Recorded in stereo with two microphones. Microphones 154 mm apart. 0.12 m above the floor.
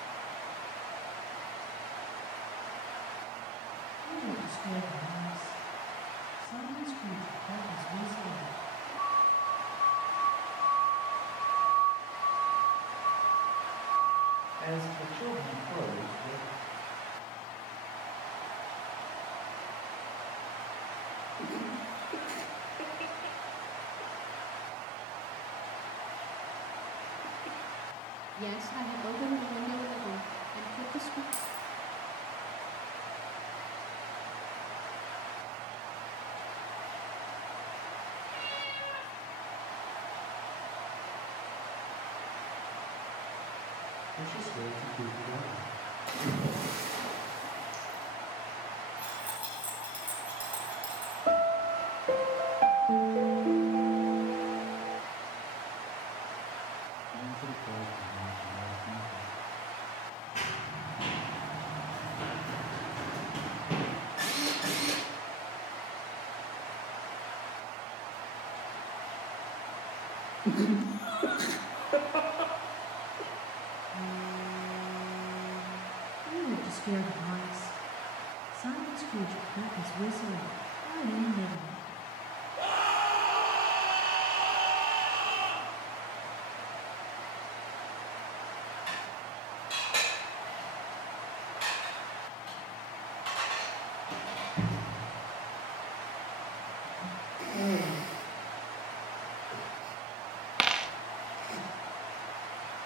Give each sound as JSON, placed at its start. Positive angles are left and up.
{"t": 4.0, "sound": "a woman speaking", "side_deg": 25, "distance_m": 5.0}
{"t": 9.0, "sound": "a siren", "side_deg": -20, "distance_m": 4.0}
{"t": 14.6, "sound": "a man speaking", "side_deg": -30, "distance_m": 9.5}
{"t": 21.4, "sound": "laughter", "side_deg": 60, "distance_m": 2.0}
{"t": 28.4, "sound": "a woman speaking", "side_deg": -20, "distance_m": 1.5}
{"t": 31.3, "sound": "a dropped coin", "side_deg": 0, "distance_m": 4.5}
{"t": 38.3, "sound": "a cat meowing", "side_deg": -45, "distance_m": 1.9}
{"t": 44.2, "sound": "a man speaking", "side_deg": -20, "distance_m": 6.5}
{"t": 46.1, "sound": "a splash", "side_deg": -35, "distance_m": 4.0}
{"t": 49.0, "sound": "cutlery clinking", "side_deg": -10, "distance_m": 4.0}
{"t": 51.3, "sound": "a piano", "side_deg": -55, "distance_m": 0.5}
{"t": 57.1, "sound": "a man speaking", "side_deg": 45, "distance_m": 1.9}
{"t": 60.4, "sound": "running footsteps", "side_deg": 45, "distance_m": 2.0}
{"t": 64.2, "sound": "a drill", "side_deg": -45, "distance_m": 4.5}
{"t": 70.5, "sound": "laughter", "side_deg": 25, "distance_m": 2.0}
{"t": 73.9, "sound": "a phone buzzing", "side_deg": -15, "distance_m": 8.5}
{"t": 76.3, "sound": "a woman speaking", "side_deg": 0, "distance_m": 1.8}
{"t": 82.6, "sound": "a scream", "side_deg": -60, "distance_m": 3.5}
{"t": 88.9, "sound": "dishes clattering", "side_deg": -35, "distance_m": 8.5}
{"t": 94.1, "sound": "a rattle", "side_deg": -45, "distance_m": 4.5}
{"t": 97.4, "sound": "a cough", "side_deg": 55, "distance_m": 2.5}
{"t": 100.6, "sound": "a dropped coin", "side_deg": -5, "distance_m": 0.5}